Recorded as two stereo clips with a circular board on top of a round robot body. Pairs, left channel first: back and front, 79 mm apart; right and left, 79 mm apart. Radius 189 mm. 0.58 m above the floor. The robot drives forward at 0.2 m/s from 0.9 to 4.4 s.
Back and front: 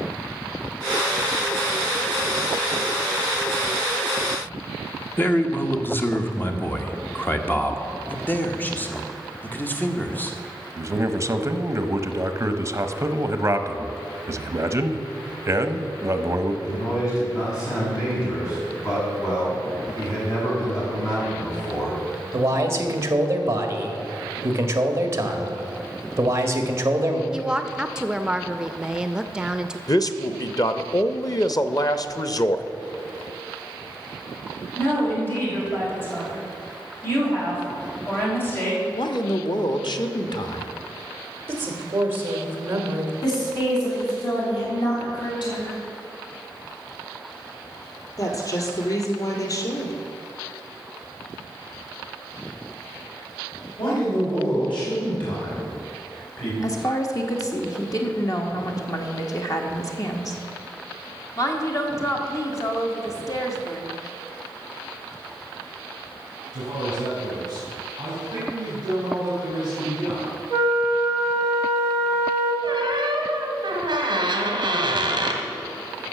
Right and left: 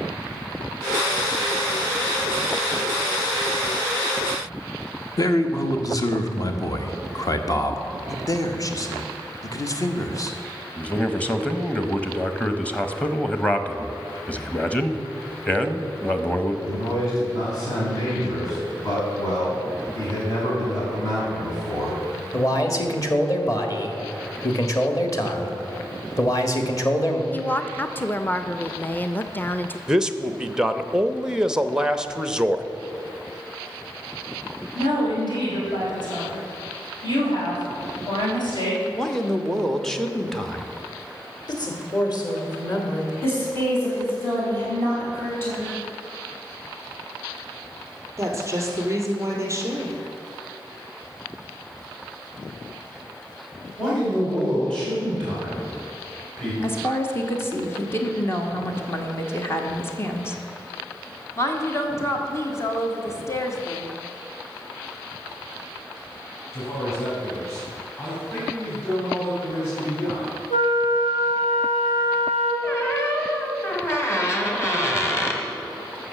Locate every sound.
5.2 s a man speaking: 120° right, 1.4 m
8.1 s a man speaking: 120° right, 1.4 m
10.8 s a man speaking: 25° right, 1.1 m
16.6 s a man speaking: 135° right, 5 m
22.3 s a man speaking: 50° right, 1.7 m
27.3 s a woman speaking: 65° right, 0.8 m
29.9 s a man speaking: 170° left, 0.9 m
34.8 s a woman speaking: 115° right, 4 m
39.0 s a man speaking: 175° right, 1.2 m
41.5 s a woman speaking: 60° right, 2.5 m
43.2 s a woman speaking: 150° right, 5 m
48.2 s a woman speaking: 145° left, 3 m
53.8 s a man speaking: 170° right, 4.5 m
56.6 s a woman speaking: 145° right, 1.6 m
61.4 s a woman speaking: 140° right, 1.9 m
66.5 s a man speaking: 40° right, 4.5 m
70.5 s a flute: 95° right, 0.6 m
72.6 s a squeak: 30° right, 1.3 m